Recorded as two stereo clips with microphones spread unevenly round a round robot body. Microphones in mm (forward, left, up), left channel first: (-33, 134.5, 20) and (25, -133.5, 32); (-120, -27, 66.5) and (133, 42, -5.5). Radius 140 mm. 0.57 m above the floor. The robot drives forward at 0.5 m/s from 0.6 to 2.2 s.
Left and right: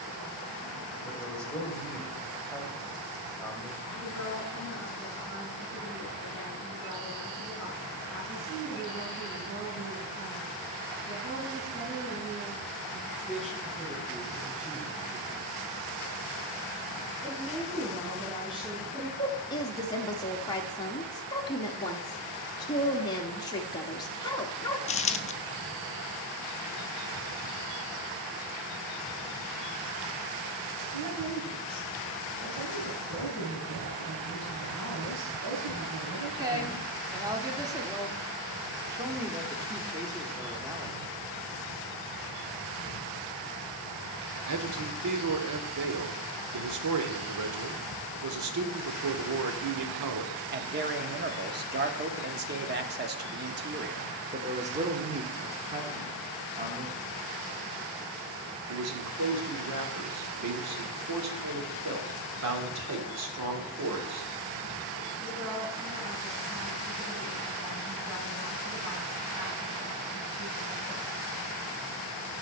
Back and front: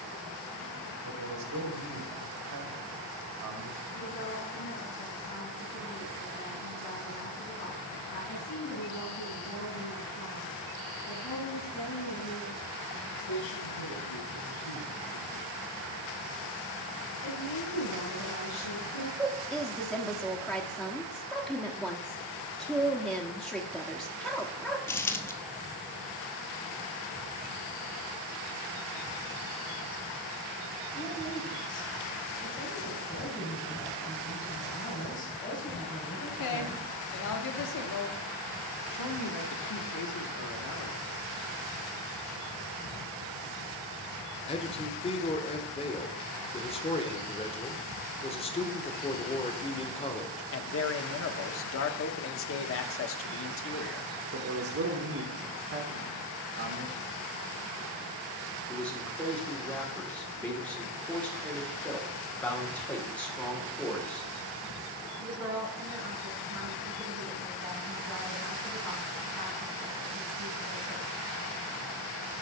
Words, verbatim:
Who is this imbecile? Cried some. Stop him at once. Kill him, shrieked others. Help! Help! Okay, and I'll give the signal. Show me what the two faces are about. Adjutant Theodore F. Dale, the historian of the regiment, was a student before the war at Union College. At varying intervals, dark openings gave access to the interior. But there was little need for protection. Um, it was enclosed in rafters made of some coarse-colored felt, bound tight with strong cords. The girl and her uncle climbed to the gate and brought her down to the box.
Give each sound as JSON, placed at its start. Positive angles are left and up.
{"t": 1.1, "sound": "a man speaking", "azimuth_deg": 15, "distance_m": 3.0}
{"t": 3.9, "sound": "a woman speaking", "azimuth_deg": -155, "distance_m": 6.5}
{"t": 8.3, "sound": "a woman speaking", "azimuth_deg": -130, "distance_m": 7.0}
{"t": 13.1, "sound": "a man speaking", "azimuth_deg": -165, "distance_m": 7.0}
{"t": 17.2, "sound": "a woman speaking", "azimuth_deg": -165, "distance_m": 7.0}
{"t": 19.2, "sound": "a woman speaking", "azimuth_deg": 60, "distance_m": 1.0}
{"t": 24.9, "sound": "a dropped coin", "azimuth_deg": 155, "distance_m": 0.6}
{"t": 30.9, "sound": "a woman speaking", "azimuth_deg": -100, "distance_m": 4.0}
{"t": 36.4, "sound": "a woman speaking", "azimuth_deg": -155, "distance_m": 1.6}
{"t": 38.9, "sound": "a man speaking", "azimuth_deg": -155, "distance_m": 1.6}
{"t": 44.5, "sound": "a man speaking", "azimuth_deg": -90, "distance_m": 1.5}
{"t": 50.5, "sound": "a man speaking", "azimuth_deg": -125, "distance_m": 1.1}
{"t": 54.3, "sound": "a man speaking", "azimuth_deg": -15, "distance_m": 1.4}
{"t": 58.7, "sound": "a man speaking", "azimuth_deg": -70, "distance_m": 2.0}
{"t": 65.2, "sound": "a woman speaking", "azimuth_deg": -10, "distance_m": 4.5}